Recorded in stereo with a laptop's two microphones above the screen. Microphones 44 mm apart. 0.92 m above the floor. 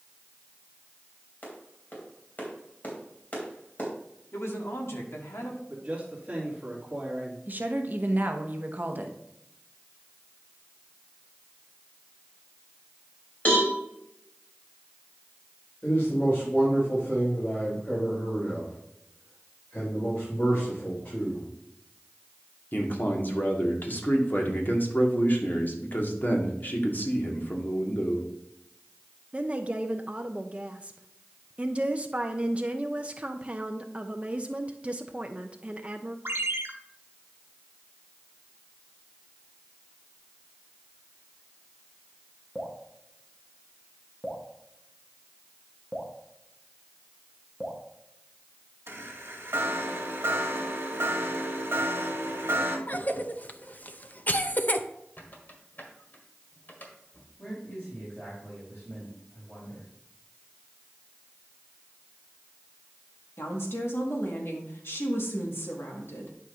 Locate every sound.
1.4 s a clap: 45° left (ahead or behind), 3 m
4.3 s a man speaking: 80° left, 1.5 m
5.7 s a man speaking: 30° right (ahead or behind), 2.5 m
7.5 s a woman speaking: 45° right (ahead or behind), 0.9 m
13.4 s a cowbell: 35° left (ahead or behind), 3.5 m
15.8 s a man speaking: 35° left (ahead or behind), 4 m
22.7 s a man speaking: 50° left (ahead or behind), 1.7 m
29.3 s a woman speaking: 30° right (ahead or behind), 0.6 m
36.2 s a ringtone: 60° right (ahead or behind), 1.0 m
42.5 s dripping: 15° left (ahead or behind), 1.0 m
48.9 s a chime: 70° right (ahead or behind), 1.5 m
52.9 s a cough: 40° left (ahead or behind), 0.6 m
55.2 s a squeak: 50° left (ahead or behind), 1.5 m
57.4 s a man speaking: 30° left (ahead or behind), 4 m
63.4 s a woman speaking: 65° left (ahead or behind), 1.6 m